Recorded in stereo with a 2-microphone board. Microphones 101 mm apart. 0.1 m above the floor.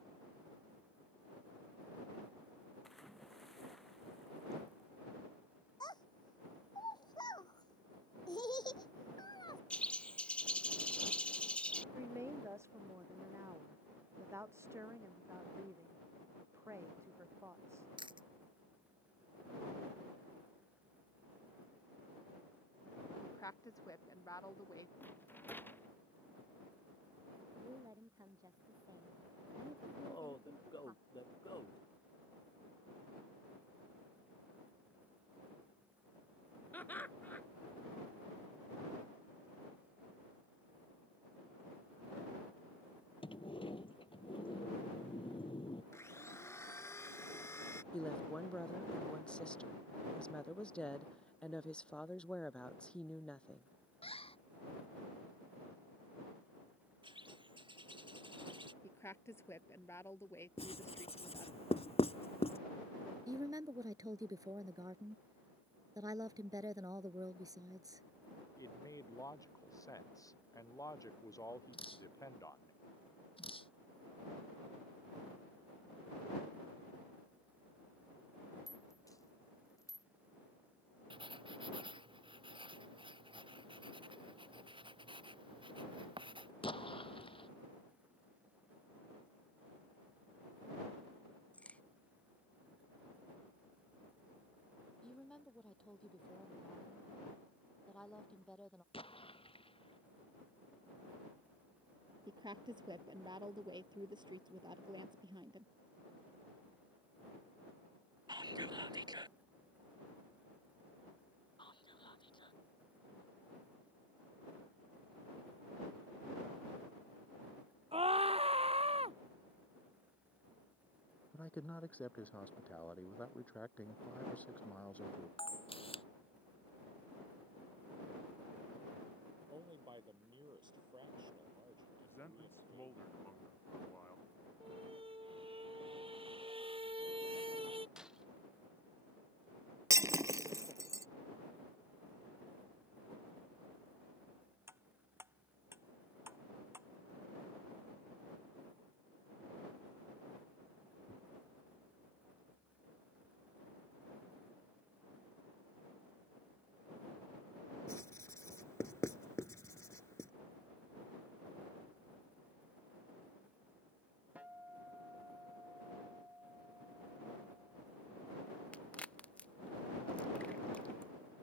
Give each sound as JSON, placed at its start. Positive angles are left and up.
{"t": 2.8, "sound": "a splash", "side_deg": 0}
{"t": 5.8, "sound": "a child speaking", "side_deg": 45}
{"t": 9.7, "sound": "a bird", "side_deg": 10}
{"t": 11.9, "sound": "a woman speaking", "side_deg": -25}
{"t": 18.0, "sound": "chewing", "side_deg": -50}
{"t": 23.2, "sound": "a woman speaking", "side_deg": 35}
{"t": 25.0, "sound": "a rattle", "side_deg": 20}
{"t": 27.6, "sound": "a woman speaking", "side_deg": -35}
{"t": 30.0, "sound": "a man speaking", "side_deg": 45}
{"t": 36.7, "sound": "laughter", "side_deg": 15}
{"t": 43.2, "sound": "a sliding door", "side_deg": 60}
{"t": 45.9, "sound": "a blender", "side_deg": 25}
{"t": 47.9, "sound": "a woman speaking", "side_deg": 10}
{"t": 54.0, "sound": "a bird", "side_deg": 70}
{"t": 57.0, "sound": "a bird", "side_deg": -55}
{"t": 58.8, "sound": "a woman speaking", "side_deg": 25}
{"t": 60.6, "sound": "writing", "side_deg": 75}
{"t": 63.3, "sound": "a woman speaking", "side_deg": -40}
{"t": 68.6, "sound": "a man speaking", "side_deg": 35}
{"t": 71.7, "sound": "dripping", "side_deg": 60}
{"t": 78.7, "sound": "a rattle", "side_deg": 35}
{"t": 81.1, "sound": "writing", "side_deg": -55}
{"t": 86.6, "sound": "an explosion", "side_deg": 60}
{"t": 91.5, "sound": "a crack", "side_deg": 15}
{"t": 95.0, "sound": "a woman speaking", "side_deg": 10}
{"t": 98.9, "sound": "an explosion", "side_deg": 60}
{"t": 102.3, "sound": "a woman speaking", "side_deg": -45}
{"t": 108.3, "sound": "whispering", "side_deg": -45}
{"t": 111.6, "sound": "whispering", "side_deg": 50}
{"t": 117.9, "sound": "a scream", "side_deg": -75}
{"t": 121.3, "sound": "a man speaking", "side_deg": 15}
{"t": 125.4, "sound": "a camera shutter", "side_deg": 65}
{"t": 129.5, "sound": "a man speaking", "side_deg": -50}
{"t": 132.0, "sound": "a man speaking", "side_deg": 20}
{"t": 134.6, "sound": "a squeak", "side_deg": -65}
{"t": 138.0, "sound": "breaking glass", "side_deg": -5}
{"t": 139.9, "sound": "breaking glass", "side_deg": -30}
{"t": 144.7, "sound": "cutlery clinking", "side_deg": -25}
{"t": 151.1, "sound": "tearing paper", "side_deg": 50}
{"t": 157.9, "sound": "writing", "side_deg": 30}
{"t": 164.3, "sound": "a guitar", "side_deg": -15}
{"t": 168.7, "sound": "a crack", "side_deg": 10}